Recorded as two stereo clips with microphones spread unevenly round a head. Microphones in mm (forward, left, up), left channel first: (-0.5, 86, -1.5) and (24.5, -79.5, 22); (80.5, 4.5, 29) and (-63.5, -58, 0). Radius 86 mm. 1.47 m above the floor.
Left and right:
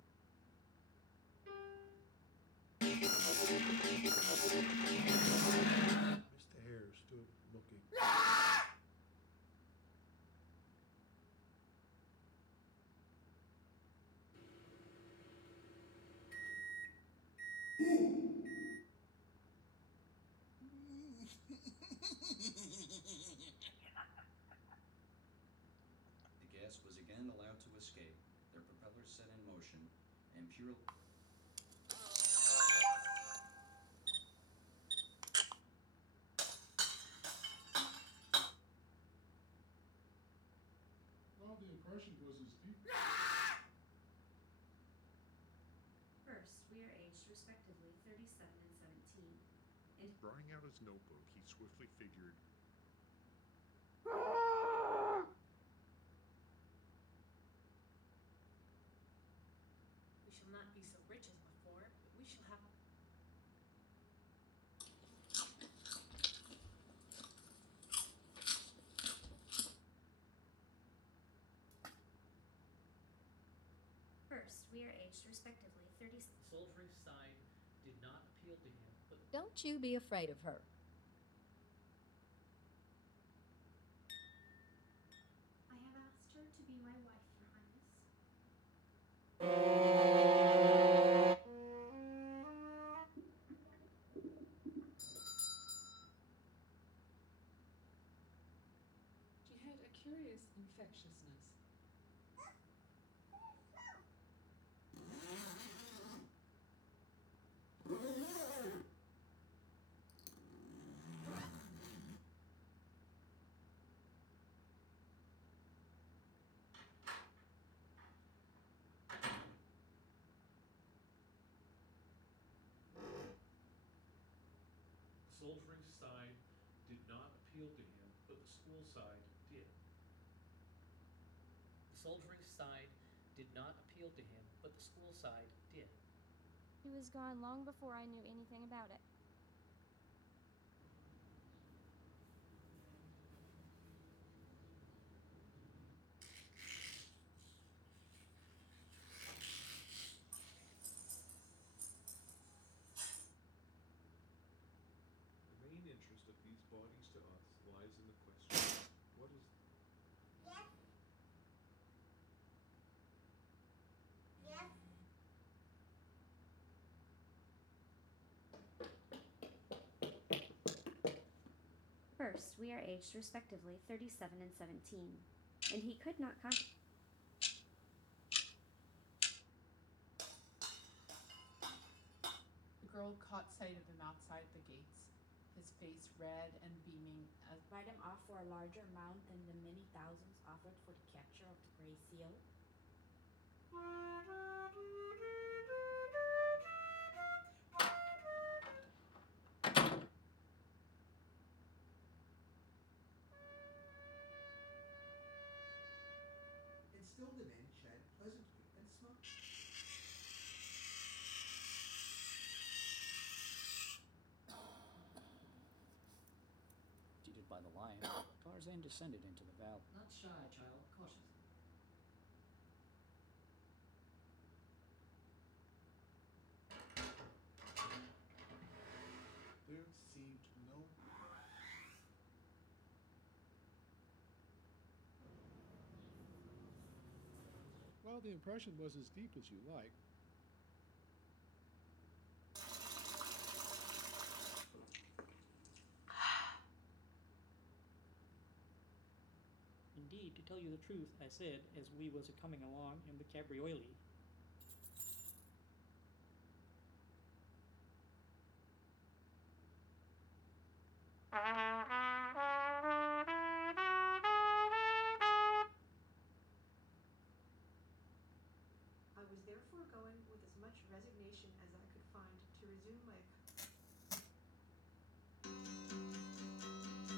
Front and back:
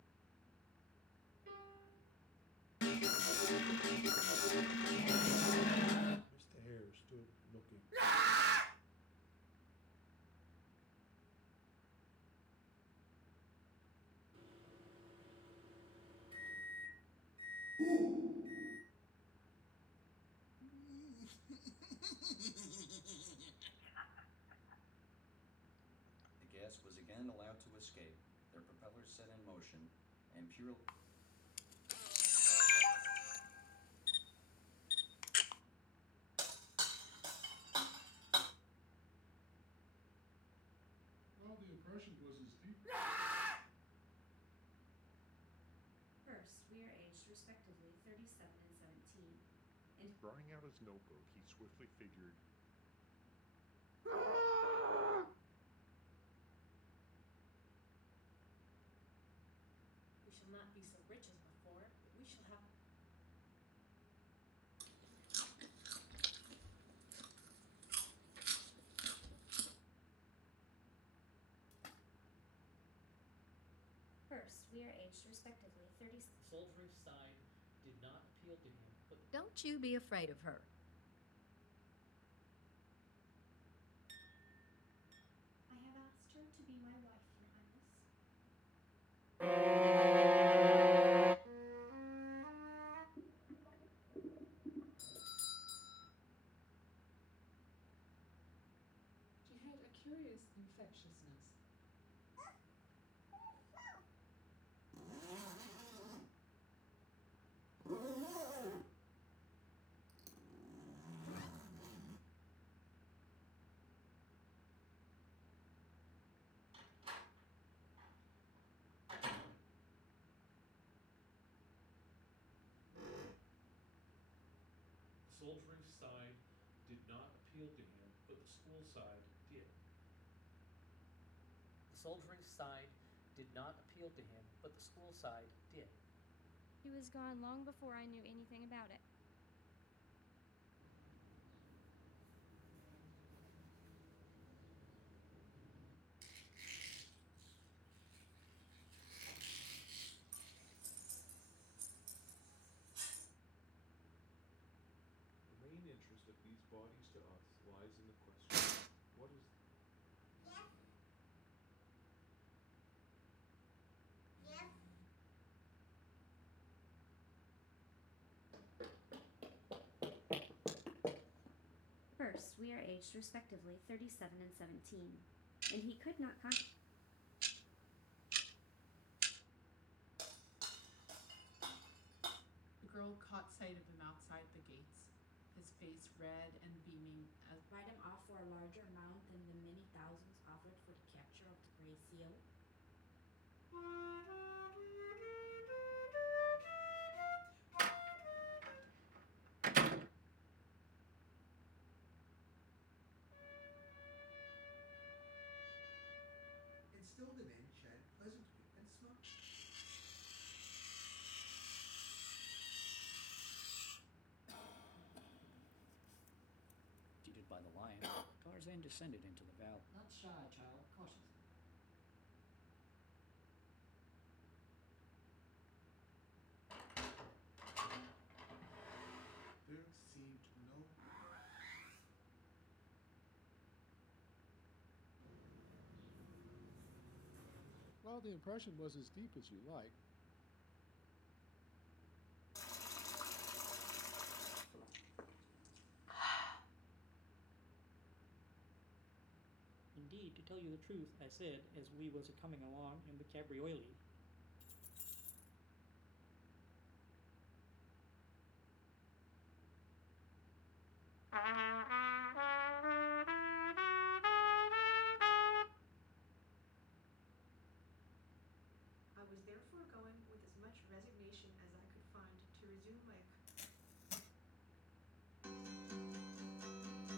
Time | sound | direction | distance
1.5 | a piano | 120° right | 8 m
2.8 | an alarm | 50° left | 2.0 m
5.0 | a microwave | 70° left | 1.3 m
6.3 | a man speaking | 80° left | 2 m
7.9 | a scream | 170° left | 1.6 m
14.3 | a microwave | 140° left | 3 m
17.8 | a shout | 140° left | 0.5 m
20.6 | laughter | 40° left | 2 m
26.4 | a man speaking | 55° right | 3.5 m
30.9 | a camera shutter | 10° right | 0.5 m
36.4 | breaking glass | 95° right | 6 m
41.4 | a man speaking | 140° right | 7.5 m
42.9 | a scream | 125° left | 1.6 m
46.3 | a woman speaking | 120° right | 8.5 m
50.2 | a man speaking | 115° left | 0.8 m
54.0 | a scream | 165° right | 1.9 m
60.2 | a woman speaking | 75° left | 3.5 m
64.8 | chewing | 165° left | 1.6 m
71.7 | a splash | 15° right | 3 m
74.3 | a woman speaking | 80° left | 3.5 m
76.4 | a man speaking | 110° right | 7.5 m
79.3 | a woman speaking | 35° left | 0.7 m
84.1 | a clink | 145° left | 2.5 m
85.7 | a woman speaking | 115° right | 9 m
89.4 | a violin | 70° right | 0.6 m
91.5 | a flute | 135° right | 1.2 m
93.2 | boiling | 55° right | 3 m
95.0 | a doorbell | 30° left | 4 m
99.5 | a woman speaking | 50° left | 4 m
102.4 | a child speaking | 40° right | 1.7 m
104.9 | a zipper | 130° left | 1.4 m
111.2 | a zipper | straight ahead | 4 m
116.7 | a door slam | 105° right | 8 m
122.5 | a squeak | 150° right | 9 m
125.3 | a man speaking | 115° right | 7.5 m
131.9 | a man speaking | 50° right | 2.5 m
136.8 | a woman speaking | 10° right | 0.7 m
140.8 | footsteps | 135° right | 9 m
146.2 | a squeak | 125° right | 8.5 m
150.3 | scissors | 145° right | 9.5 m
155.5 | a man speaking | 80° left | 2 m
158.5 | a whoosh | 130° right | 0.8 m
160.4 | a child speaking | straight ahead | 4 m
164.4 | a child speaking | 5° right | 2.5 m
168.5 | running footsteps | 165° left | 4 m
172.2 | a woman speaking | 5° left | 1.0 m
175.6 | ticking | 160° left | 1.1 m
180.2 | breaking glass | 125° right | 5 m
182.8 | a woman speaking | 30° left | 3.5 m
187.7 | a woman speaking | 5° left | 3.5 m
193.7 | a flute | 5° right | 4 m
197.8 | a door slam | 160° left | 0.6 m
203.3 | a trumpet | 20° right | 1.8 m
206.9 | a man speaking | 140° right | 9.5 m
209.2 | cutlery clinking | 60° left | 0.8 m
214.5 | a cough | 15° right | 1.8 m
217.2 | a man speaking | 15° right | 1.0 m
219.9 | a man speaking | 115° right | 8 m
226.7 | a sliding door | 55° right | 3.5 m
229.7 | a man speaking | 40° left | 3 m
231.0 | a zipper | 130° right | 4 m
235.2 | footsteps | 155° right | 8.5 m
238.0 | a man speaking | 35° right | 0.6 m
242.6 | boiling | 30° right | 1.2 m
244.7 | a pop | 90° left | 2.5 m
249.9 | a man speaking | 150° left | 1.2 m
254.6 | keys jangling | 25° right | 6 m
261.3 | a trumpet | 10° left | 0.9 m
269.1 | a woman speaking | 155° right | 5.5 m
273.5 | tape being pulled | 30° left | 1.8 m
275.4 | a guitar | 125° left | 1.9 m